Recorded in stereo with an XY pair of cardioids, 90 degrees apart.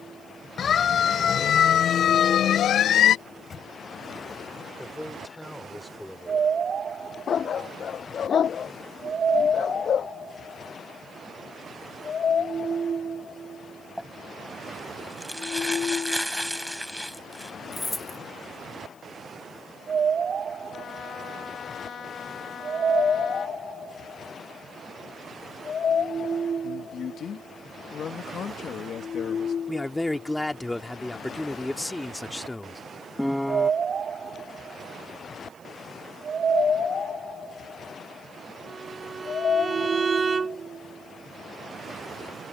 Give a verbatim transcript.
whole town is full of it. We are very glad to have had the opportunity of seeing such stones.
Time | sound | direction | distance
0.6 | a siren | 55° left | ?
3.3 | a microwave | 45° left | ?
4.8 | a man speaking | 5° left | ?
7.3 | a dog barking | 55° left | ?
14.0 | crumpling | straight ahead | ?
17.7 | keys jangling | 15° left | ?
20.7 | a trumpet | 65° left | ?
26.6 | a man speaking | 65° left | ?
29.7 | a man speaking | 10° left | ?
33.2 | a piano | straight ahead | ?
38.7 | a violin | 40° right | ?